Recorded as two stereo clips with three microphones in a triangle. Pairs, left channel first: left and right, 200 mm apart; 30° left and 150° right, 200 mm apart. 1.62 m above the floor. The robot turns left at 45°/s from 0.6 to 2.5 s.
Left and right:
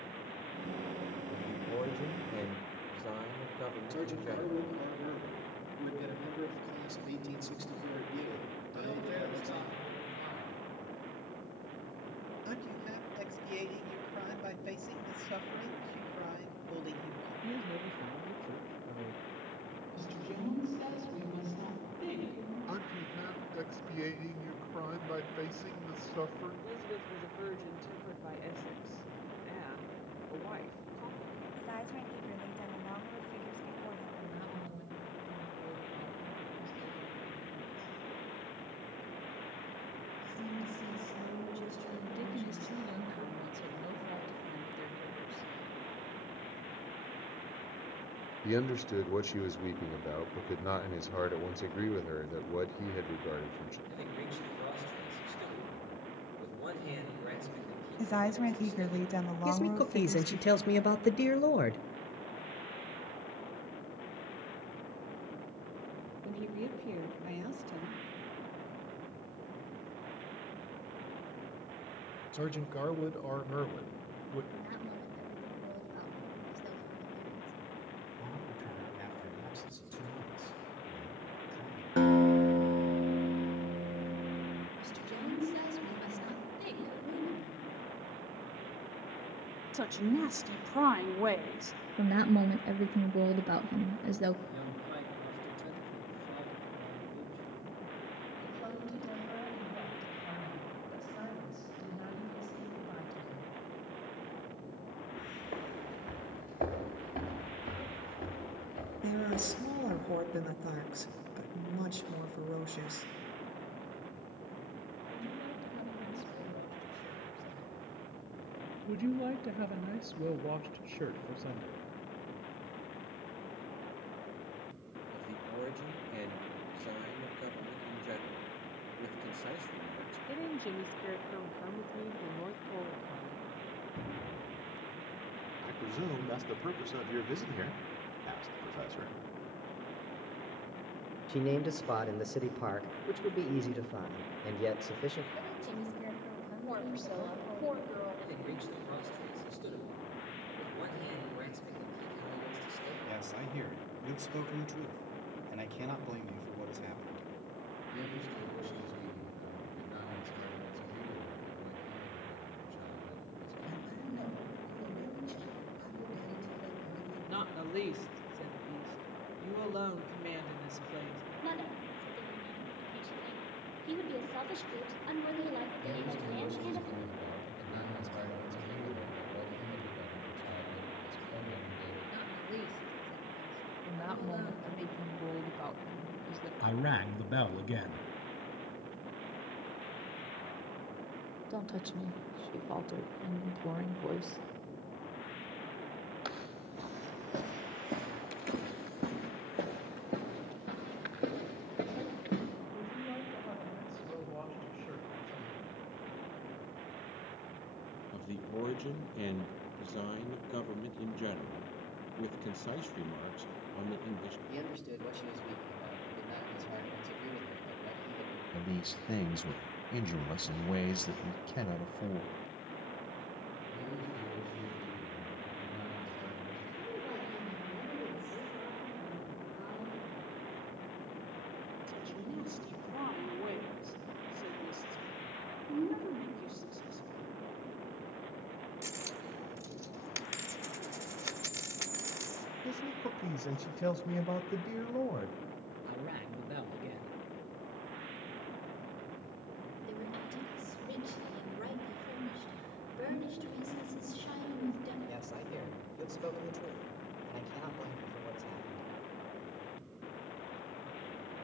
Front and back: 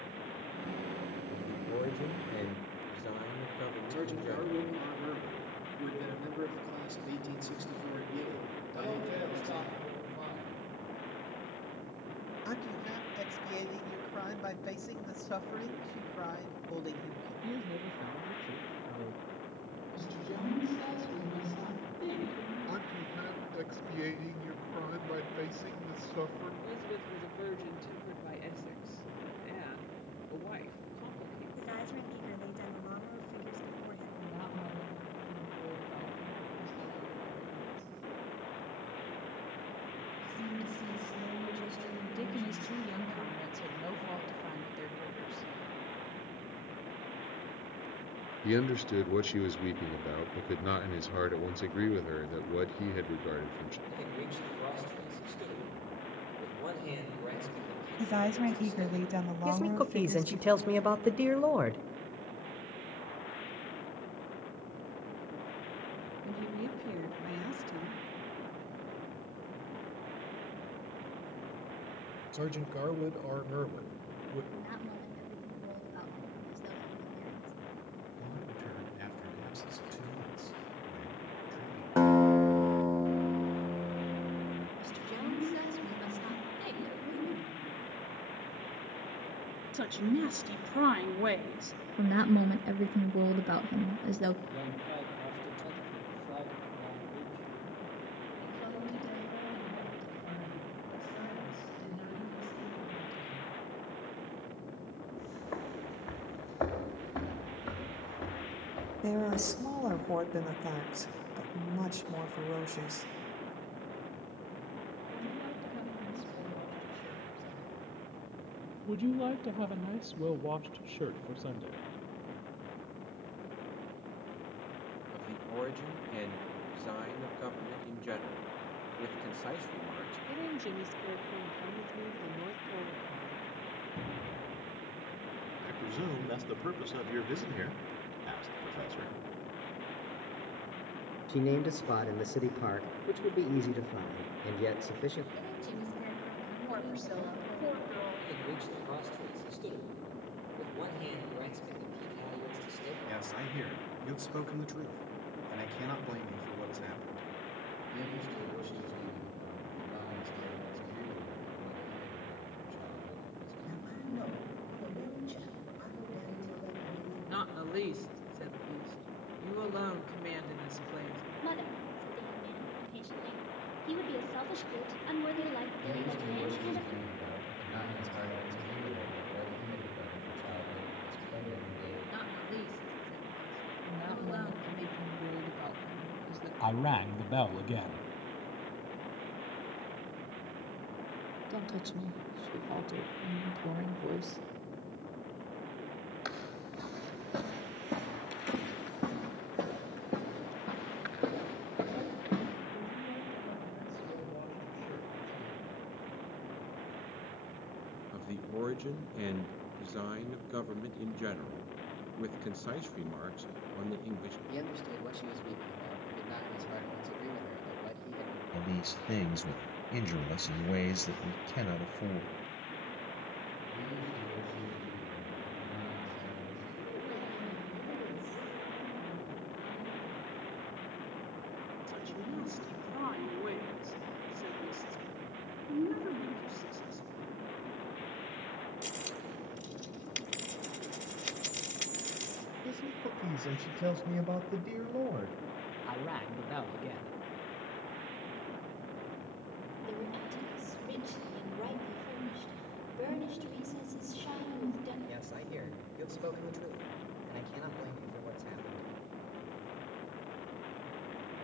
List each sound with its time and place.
1.3 s a man speaking: 50° left, 1.3 m; by 4.8 s 5° right, 1.3 m
3.9 s a man speaking: 125° right, 4 m
8.7 s a man speaking: 90° right, 7.5 m
12.4 s a man speaking: 45° right, 1.2 m
17.4 s a man speaking: 135° right, 0.6 m
19.9 s a woman speaking: 40° right, 6.5 m
22.7 s a man speaking: 165° right, 2.0 m
26.6 s a woman speaking: 15° right, 1.4 m
31.6 s a woman speaking: 10° left, 1.3 m
34.2 s a woman speaking: 90° right, 10 m
40.2 s a woman speaking: 85° right, 7.5 m
42.1 s a woman speaking: 60° right, 2 m
48.4 s a man speaking: 15° left, 0.6 m
53.9 s a man speaking: 105° right, 7 m
58.0 s a woman speaking: 165° left, 1.3 m
59.5 s a man speaking: 130° left, 0.5 m
66.2 s a woman speaking: 145° right, 2.5 m
72.3 s a man speaking: 175° left, 1.3 m
74.5 s a woman speaking: 120° right, 3 m
78.2 s a man speaking: 10° right, 4.5 m
82.0 s a guitar: 70° right, 1.5 m
84.8 s a woman speaking: 125° right, 6 m
89.7 s a woman speaking: 165° right, 0.9 m
92.0 s a woman speaking: 130° right, 0.5 m
94.4 s a man speaking: 90° right, 3.5 m
98.4 s a woman speaking: 15° right, 7 m
105.2 s footsteps: 45° right, 4 m
109.0 s a woman speaking: 75° right, 1.9 m
115.1 s a woman speaking: 120° right, 8 m
118.8 s a woman speaking: 95° right, 0.7 m
125.1 s a man speaking: 55° right, 1.3 m
130.3 s a woman speaking: 170° left, 0.6 m
134.0 s a cupboard door: 85° right, 5 m
135.6 s a man speaking: 160° right, 1.6 m
141.3 s a man speaking: straight ahead, 0.9 m
145.3 s a woman speaking: 15° right, 3.5 m
146.7 s a woman speaking: 160° right, 4 m
148.2 s a man speaking: 90° right, 5 m
153.1 s a man speaking: 145° right, 1.7 m
157.9 s a man speaking: 100° right, 6.5 m
163.6 s a man speaking: 50° right, 8 m
167.3 s a woman speaking: 145° right, 1.7 m
171.4 s a woman speaking: 30° right, 3 m
175.8 s a man speaking: 125° right, 8.5 m
182.1 s a woman speaking: 140° right, 2 m
183.8 s a woman speaking: 175° right, 1.0 m
186.6 s a man speaking: 90° left, 0.5 m
191.5 s a woman speaking: 175° right, 1.1 m
196.2 s footsteps: 150° right, 2.5 m; by 202.4 s 120° right, 7.5 m
202.7 s a woman speaking: straight ahead, 8.5 m
208.1 s a man speaking: 150° left, 1.3 m
214.5 s a man speaking: 40° right, 2.5 m
218.5 s a man speaking: 30° left, 0.9 m
223.7 s a man speaking: 20° right, 10 m
226.8 s a woman speaking: 5° right, 6 m
231.9 s a woman speaking: 155° right, 4.5 m
238.8 s a dropped coin: 160° right, 1.5 m
242.6 s a man speaking: 160° left, 1.0 m
245.8 s a man speaking: 55° right, 0.7 m
249.9 s a woman speaking: 95° right, 5.5 m
255.1 s a man speaking: 160° right, 4.5 m